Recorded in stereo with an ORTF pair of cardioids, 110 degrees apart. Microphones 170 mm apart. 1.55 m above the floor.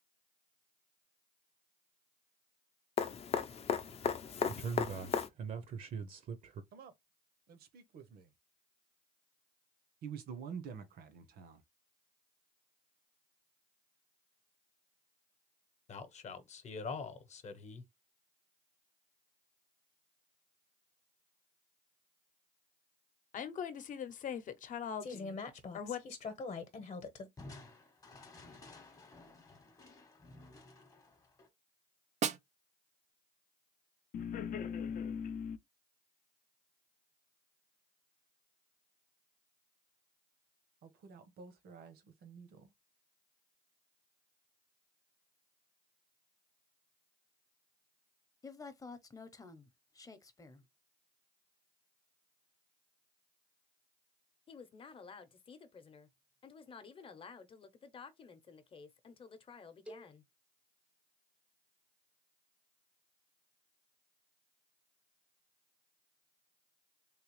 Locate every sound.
3.0 s dripping: 35° left, 0.6 m
4.5 s a man speaking: 50° right, 0.7 m
6.7 s a man speaking: 65° right, 0.9 m
10.0 s a man speaking: 70° right, 1.2 m
15.9 s a man speaking: 40° left, 1.0 m
23.3 s a woman speaking: 50° left, 0.8 m
25.0 s a woman speaking: 40° left, 1.0 m
27.4 s crushing: 20° left, 0.9 m
32.2 s a snare drum: 40° right, 0.5 m
34.1 s laughter: 55° left, 0.6 m
40.8 s a woman speaking: 70° right, 1.0 m
48.4 s a woman speaking: 20° left, 0.8 m
54.5 s a woman speaking: 35° left, 0.8 m
59.9 s a cowbell: 5° right, 0.5 m